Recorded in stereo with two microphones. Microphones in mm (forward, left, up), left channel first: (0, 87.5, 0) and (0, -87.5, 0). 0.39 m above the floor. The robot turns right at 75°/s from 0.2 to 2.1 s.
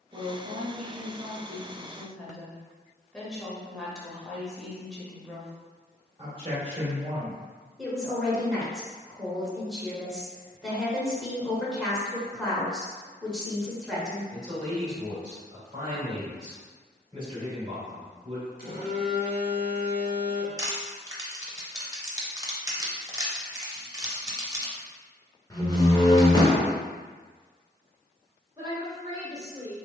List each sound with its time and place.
0.1 s a woman speaking: 140° right, 1.1 m; by 5.5 s 5° left, 1.1 m
6.2 s a man speaking: 35° right (ahead or behind), 1.5 m
7.8 s a woman speaking: 5° left (ahead or behind), 1.1 m
14.3 s a man speaking: 30° right (ahead or behind), 1.5 m
18.6 s a phone buzzing: 55° right (ahead or behind), 0.8 m
20.6 s crushing: 20° right (ahead or behind), 0.9 m
25.5 s a door slam: 20° left (ahead or behind), 0.7 m
28.6 s a woman speaking: 20° right (ahead or behind), 1.1 m